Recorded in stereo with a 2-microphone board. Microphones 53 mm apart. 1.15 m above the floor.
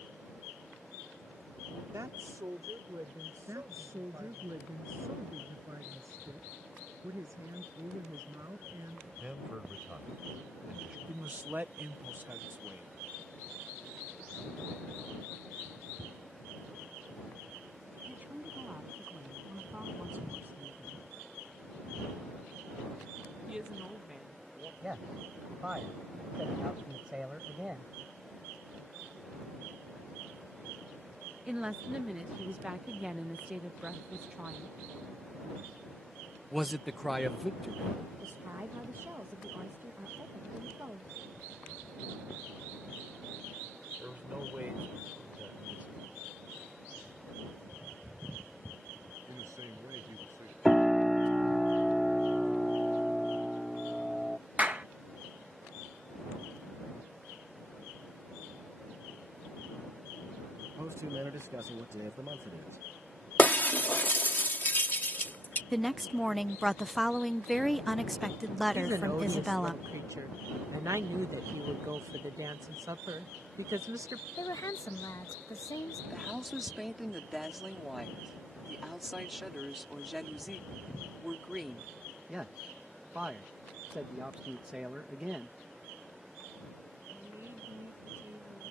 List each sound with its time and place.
1.9 s a woman speaking: 85° right; by 4.5 s 70° right (ahead or behind)
3.5 s a woman speaking: 75° right (ahead or behind)
9.2 s a man speaking: 20° right (ahead or behind)
11.1 s a man speaking: 35° right (ahead or behind)
18.1 s a woman speaking: 30° right (ahead or behind)
23.5 s a woman speaking: 15° right (ahead or behind)
24.8 s a man speaking: 20° right (ahead or behind)
31.5 s a woman speaking: 20° right (ahead or behind)
36.5 s a man speaking: 5° right (ahead or behind)
38.2 s a woman speaking: 50° right (ahead or behind)
44.0 s a man speaking: 30° right (ahead or behind)
49.3 s a man speaking: 85° right
50.6 s a piano: 5° right (ahead or behind)
54.6 s a clap: 30° right (ahead or behind)
60.8 s a man speaking: 60° right (ahead or behind)
63.4 s breaking glass: 40° left (ahead or behind)
65.7 s a woman speaking: 5° right (ahead or behind)
68.7 s a woman speaking: 85° right
74.4 s a woman speaking: 85° left
76.1 s a woman speaking: 5° right (ahead or behind)
82.3 s a man speaking: 20° right (ahead or behind)
87.1 s a woman speaking: 50° right (ahead or behind)